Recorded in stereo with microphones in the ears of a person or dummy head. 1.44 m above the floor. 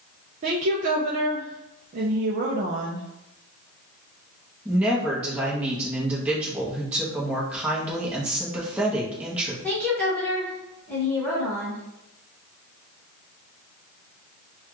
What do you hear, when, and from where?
0.4 s a woman speaking: 45° right (ahead or behind), 0.6 m
4.7 s a woman speaking: 10° right (ahead or behind), 1.1 m
9.6 s a woman speaking: 10° left (ahead or behind), 1.5 m